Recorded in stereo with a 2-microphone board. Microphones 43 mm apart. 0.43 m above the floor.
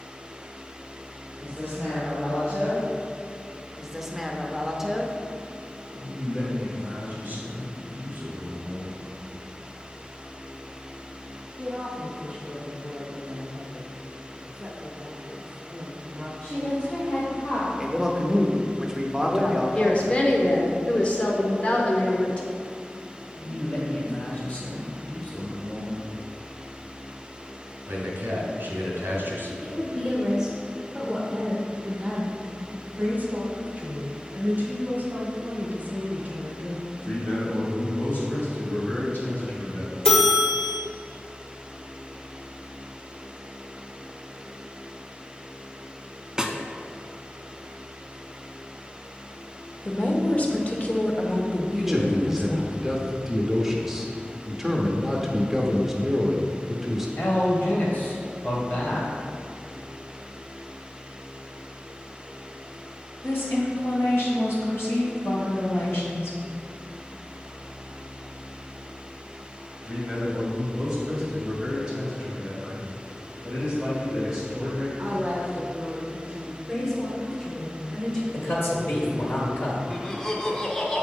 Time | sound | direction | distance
1.4 | a woman speaking | 50° left (ahead or behind) | 2.5 m
3.8 | a woman speaking | 10° right (ahead or behind) | 0.8 m
5.9 | a man speaking | 35° right (ahead or behind) | 2.5 m
11.6 | a woman speaking | 15° right (ahead or behind) | 0.9 m
16.4 | a woman speaking | 40° left (ahead or behind) | 1.8 m
17.8 | a man speaking | 15° right (ahead or behind) | 0.7 m
19.2 | a woman speaking | 25° left (ahead or behind) | 0.8 m
23.4 | a man speaking | 35° left (ahead or behind) | 1.9 m
27.9 | a man speaking | 55° right (ahead or behind) | 1.8 m
29.6 | a woman speaking | 15° right (ahead or behind) | 1.1 m
33.0 | a woman speaking | 40° right (ahead or behind) | 1.7 m
37.0 | a man speaking | 45° left (ahead or behind) | 2.5 m
40.0 | a bell | 15° left (ahead or behind) | 1.2 m
46.4 | a snare drum | 15° right (ahead or behind) | 0.6 m
49.9 | a woman speaking | 30° left (ahead or behind) | 1.0 m
51.8 | a man speaking | 10° right (ahead or behind) | 0.9 m
57.2 | a man speaking | 40° left (ahead or behind) | 2 m
63.2 | a woman speaking | 60° left (ahead or behind) | 2 m
69.8 | a man speaking | 15° right (ahead or behind) | 2.5 m
75.0 | a woman speaking | 30° right (ahead or behind) | 1.1 m
76.7 | a woman speaking | 10° left (ahead or behind) | 1.3 m
78.3 | a man speaking | 50° left (ahead or behind) | 1.6 m
79.9 | laughter | 10° left (ahead or behind) | 0.7 m